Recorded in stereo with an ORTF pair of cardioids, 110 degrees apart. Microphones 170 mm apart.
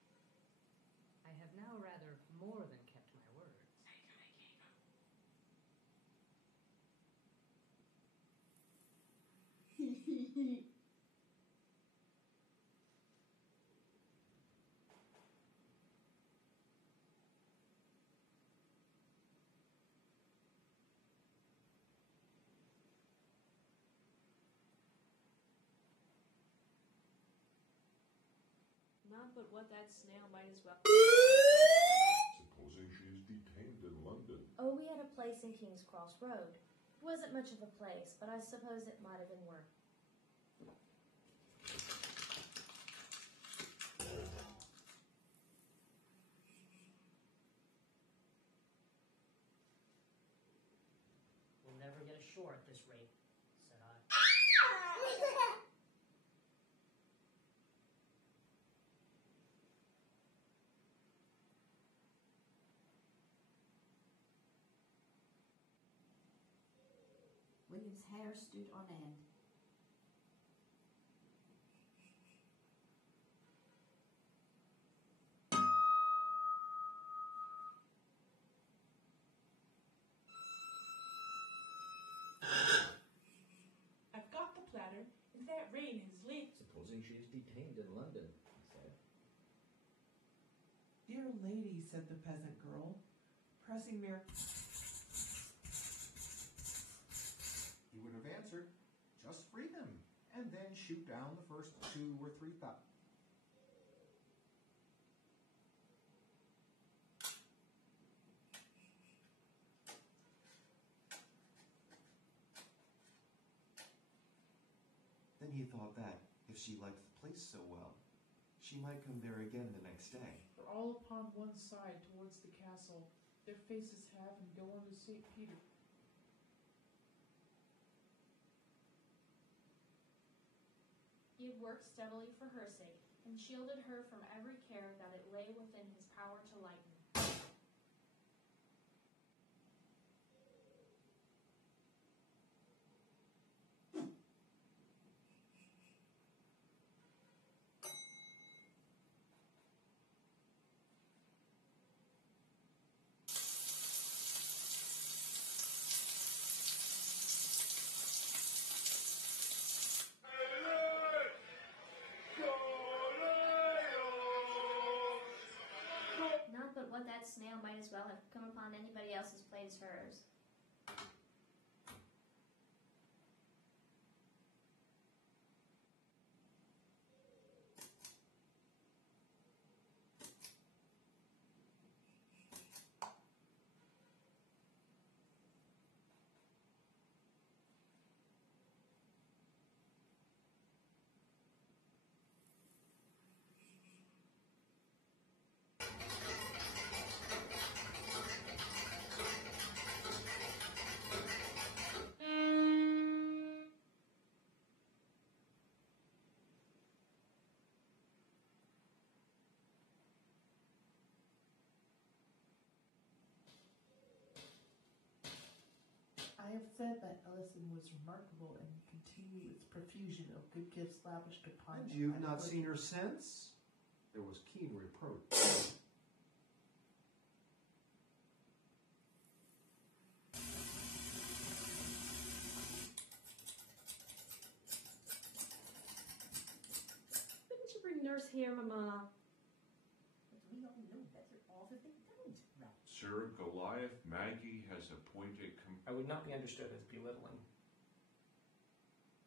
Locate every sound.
1.2 s a man speaking: 55° right, 0.6 m
3.8 s whispering: 15° left, 0.9 m
9.8 s laughter: 20° left, 0.9 m
29.0 s a woman speaking: 35° left, 0.5 m
30.9 s an alarm: 5° right, 0.7 m
32.3 s a man speaking: 30° left, 0.6 m
34.6 s a woman speaking: 20° right, 0.6 m
40.6 s crumpling: 65° left, 0.6 m
44.0 s a clunk: 10° left, 0.5 m
51.6 s a man speaking: 10° left, 0.8 m
54.1 s a scream: 15° left, 0.7 m
67.7 s a woman speaking: 20° left, 1.0 m
75.5 s a guitar: 25° right, 0.7 m
80.3 s a violin: 15° right, 0.5 m
82.4 s a gasp: 65° right, 0.7 m
84.1 s a woman speaking: 70° right, 0.7 m
86.5 s a man speaking: 50° right, 0.6 m
91.1 s a woman speaking: 65° right, 0.8 m
94.3 s writing: 40° left, 0.6 m
97.9 s a man speaking: 15° left, 0.9 m
101.7 s a whoosh: 25° right, 0.6 m
107.2 s a camera shutter: 20° right, 0.5 m
108.5 s breathing: 10° right, 0.7 m
115.4 s a man speaking: straight ahead, 0.7 m
120.6 s a woman speaking: 55° left, 0.6 m
131.4 s a woman speaking: 25° left, 0.8 m
137.2 s a gunshot: 25° left, 0.6 m
143.9 s a whoosh: 5° right, 0.6 m
147.8 s a bell: 25° left, 0.6 m
153.3 s frying: 35° right, 0.7 m
160.2 s singing: 25° left, 0.5 m
166.5 s a woman speaking: 45° left, 0.7 m
170.9 s a cupboard door: 30° left, 0.7 m
177.8 s a camera shutter: 20° left, 0.9 m
183.0 s a clap: 55° right, 0.6 m
195.8 s ticking: 15° left, 0.6 m
202.2 s a violin: 65° right, 0.7 m
213.5 s a rattle: 65° left, 0.5 m
216.4 s a woman speaking: 10° left, 0.8 m
221.7 s a man speaking: 70° right, 0.9 m
225.3 s breathing: 15° left, 0.6 m
230.3 s frying: 35° left, 0.7 m
233.0 s scissors: 15° right, 0.7 m
237.5 s a woman speaking: 45° right, 0.6 m
240.3 s a man speaking: 15° right, 0.7 m
242.9 s a man speaking: 55° left, 0.6 m
245.9 s a man speaking: 20° left, 0.7 m